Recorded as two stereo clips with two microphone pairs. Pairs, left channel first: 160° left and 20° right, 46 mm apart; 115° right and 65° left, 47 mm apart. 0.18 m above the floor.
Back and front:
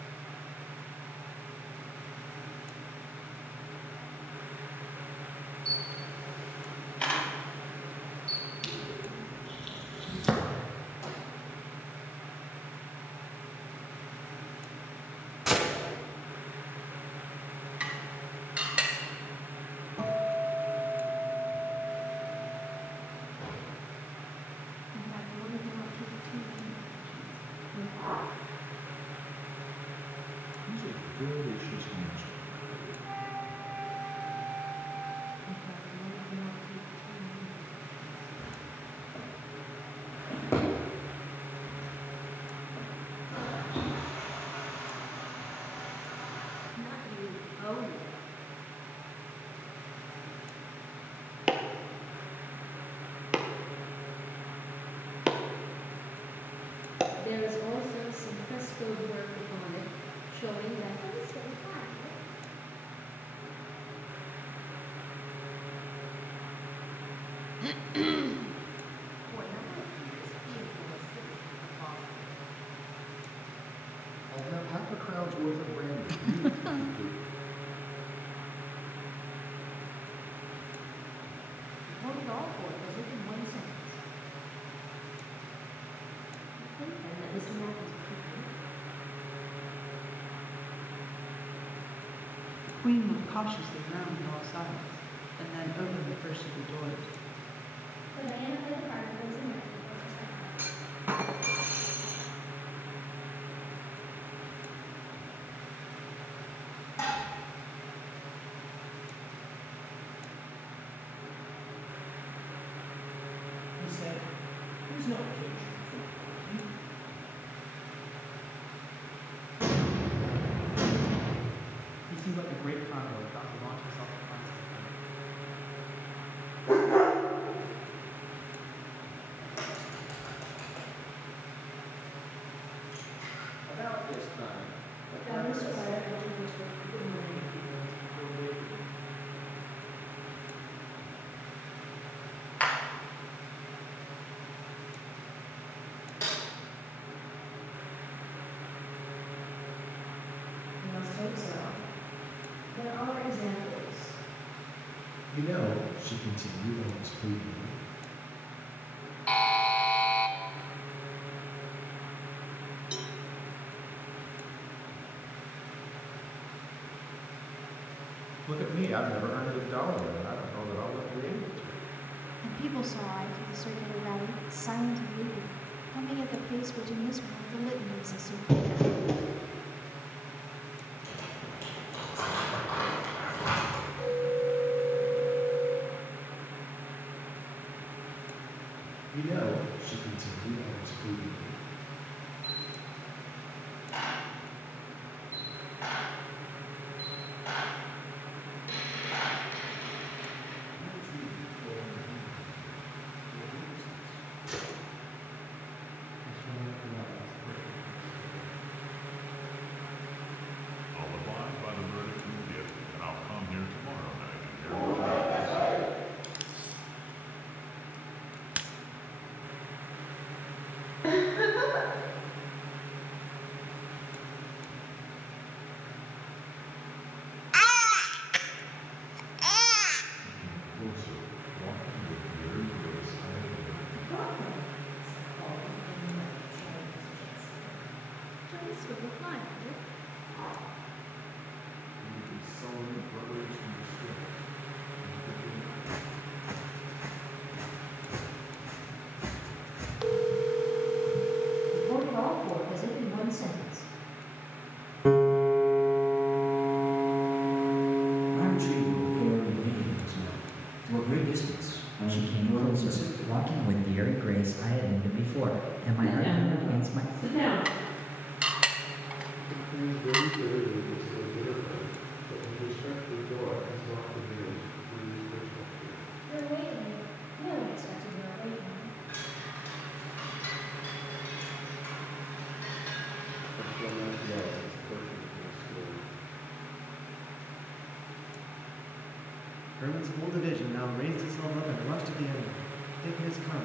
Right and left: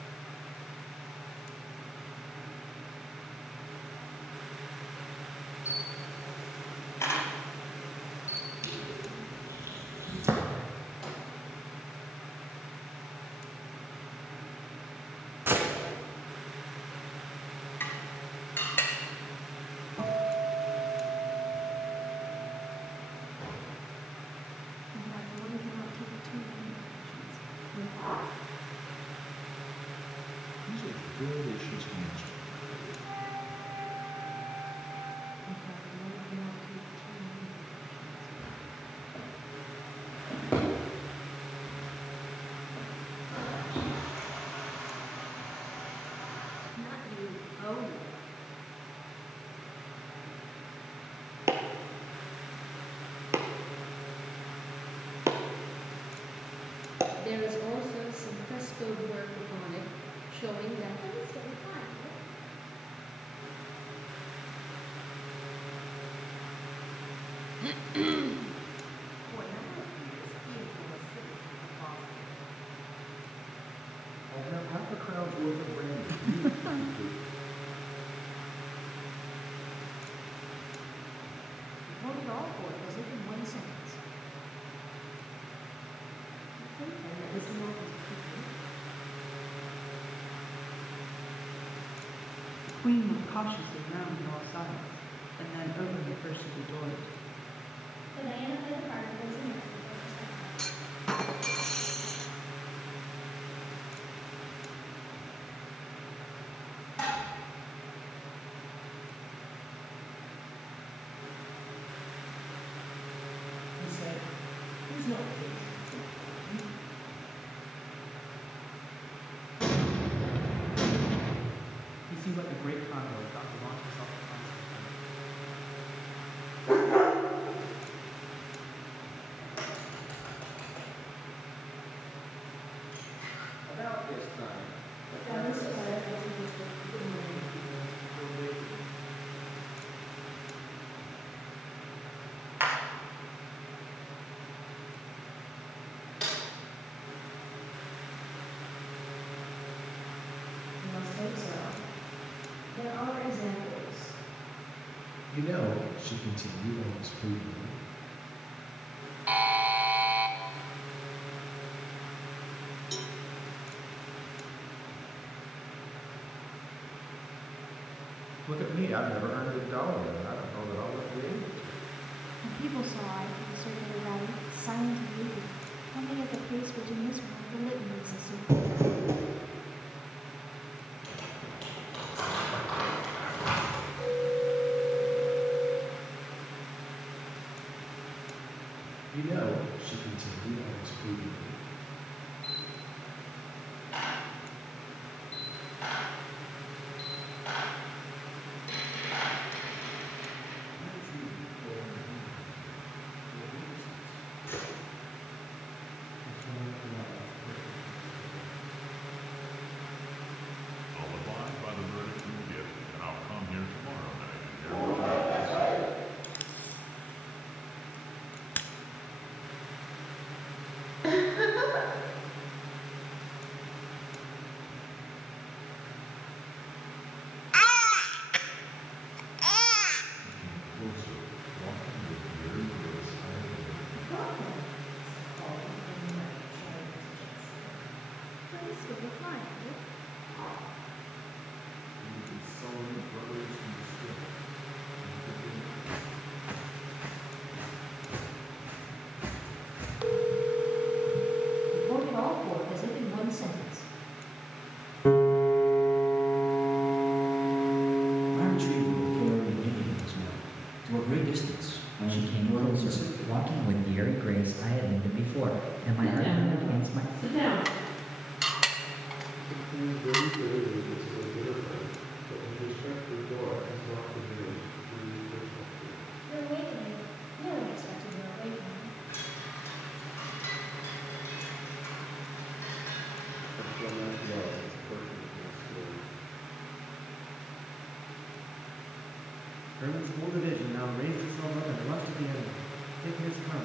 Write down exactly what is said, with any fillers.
Use a good issues hamster. Not you. Oh no. There is also some frescoed work upon it, showing that it is very fine. For a number of years, he has been a citizen of Boston. I'll have half a crown's worth of brandy. You wrote it all for it, was it, in one sentence? You think then that Mister Matthews will keep living? The Queen looked cautiously round on all sides, and then opened the first of the doors. But Diana played the part of the Windsor nurse before she stepped out. He said, "There's no occasion for my barking." He seemed like a great convert about to launch himself upon something. About this time, the farmer ascended to the tip of the brain a few minutes before baking. We must hope so. There are examples. You know, she continued almost pleadingly, look at me, I've never earned a dollar, and I don't know that I'll ever be able to. And people saw I through the circular valley, silent and weeping, coming at the pace which in this world the litanies assert. You know, she continued almost pleadingly, I too fall in being with you, for your sake. I tried to write as quickly as I could. I'll abide by the verdict you'll get, and I'll come here tomorrow night and hear what you have to say. He came closer, walking with very graceful feet. Welcome, said Polly in rather childish jest. To this will you fly, Andrew? We will be sullen brothers in distress till the day comes. You wrote it all for it, was it, in one sentence? My retrieval occurred in Indianapolis, ma'am. To a great distance. When she came closer, walking with very grace I had known it before, and my heart beat against my... Sit down. He complains very bitterly against his dinner party, but in respect for Dora, he is not diminished for his personal care. Your awakening. We only expected your awakening. I shall not dwell on this portion of my story. Herman's whole division now raised itself up and rushed at the enemy. Thick in his column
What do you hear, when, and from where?
5.7 s a camera shutter: 135° right, 2.5 m
8.6 s crushing: 85° left, 2 m
11.0 s a microwave: 170° left, 5 m
15.5 s a gunshot: 65° left, 1.8 m
17.8 s dishes clattering: 80° right, 1.6 m
20.0 s a guitar: 15° left, 3.5 m
23.4 s a drawer: straight behind, 6 m
24.9 s a woman speaking: 35° right, 1.7 m
28.0 s a whoosh: 35° right, 2 m
30.7 s a man speaking: 40° right, 2.5 m
33.0 s a flute: 55° left, 1.4 m
35.5 s a woman speaking: 155° left, 3 m
38.4 s a drawer: 175° right, 5 m
43.3 s a toilet flushing: 170° left, 7.5 m
46.8 s a woman speaking: 165° right, 1.9 m
51.5 s chopping: 55° left, 1.2 m
57.2 s a woman speaking: 140° left, 2.5 m
61.0 s a woman speaking: 170° right, 3.5 m
67.6 s throat clearing: 40° left, 0.5 m
69.3 s a woman speaking: 140° right, 1.9 m
74.3 s a man speaking: 75° left, 1.8 m
76.1 s a giggle: 65° left, 0.5 m
81.9 s a woman speaking: 30° right, 1.6 m
86.6 s a woman speaking: 150° right, 1.3 m
92.7 s a woman speaking: 145° right, 1.7 m
98.2 s a woman speaking: 150° left, 5 m
100.6 s a clunk: 40° right, 0.8 m
107.0 s dishes clattering: 175° left, 7 m
113.8 s a man speaking: 155° right, 3.5 m
119.6 s an explosion: 45° right, 2.5 m
122.1 s a man speaking: 165° right, 1.2 m
126.7 s a dog barking: straight behind, 4.5 m
129.4 s a crack: 175° right, 5 m
133.7 s a man speaking: 175° right, 2.5 m
135.2 s a woman speaking: 135° right, 3.5 m
136.8 s a man speaking: 165° left, 5.5 m
142.6 s a clap: 110° left, 2 m
146.2 s typing on a keyboard: 170° left, 7.5 m
150.8 s a woman speaking: 165° left, 7 m
155.3 s a man speaking: straight behind, 3 m
159.3 s a buzzer: 115° left, 0.9 m
162.9 s a cowbell: 35° right, 1.0 m
168.5 s a man speaking: 30° left, 1.6 m
172.4 s a woman speaking: 100° left, 1.3 m
178.5 s crumpling: 85° left, 1.8 m
181.0 s crumpling: 175° left, 6 m
184.0 s a phone ringing: 170° left, 7 m
189.1 s a man speaking: 140° left, 3.5 m
192.4 s a camera shutter: 175° right, 5 m
198.7 s a rattle: 160° right, 6 m
200.8 s a man speaking: 160° right, 4 m
204.5 s a gunshot: 95° right, 2.5 m
206.2 s a man speaking: 75° right, 2.5 m
210.9 s a man speaking: 20° left, 1.8 m
214.6 s a shout: 175° right, 6.5 m
216.2 s tape being pulled: 70° right, 0.6 m
221.0 s a giggle: 160° left, 2.5 m
227.5 s a baby crying: 135° right, 0.6 m
230.1 s a man speaking: 160° right, 7.5 m
233.9 s a woman speaking: 165° right, 6.5 m
238.5 s a woman speaking: 105° right, 2 m
240.3 s a whoosh: 150° right, 4.5 m
242.0 s a man speaking: 35° left, 1.9 m
245.9 s footsteps: straight ahead, 1.1 m; by 249.9 s 10° left, 3.5 m
250.0 s a phone ringing: 45° left, 0.7 m
251.7 s a woman speaking: 145° left, 4.5 m
255.1 s a piano: 100° right, 0.9 m
258.3 s a man speaking: 165° left, 4.5 m
262.1 s a man speaking: 15° left, 2.5 m
266.0 s a woman speaking: 170° right, 7.5 m
267.6 s dishes clattering: 15° right, 0.7 m
269.4 s a man speaking: 125° left, 3 m
276.3 s a woman speaking: 150° left, 4.5 m
279.1 s a chime: 150° right, 3 m
283.6 s a man speaking: 40° left, 3.5 m
289.8 s a man speaking: 100° left, 2 m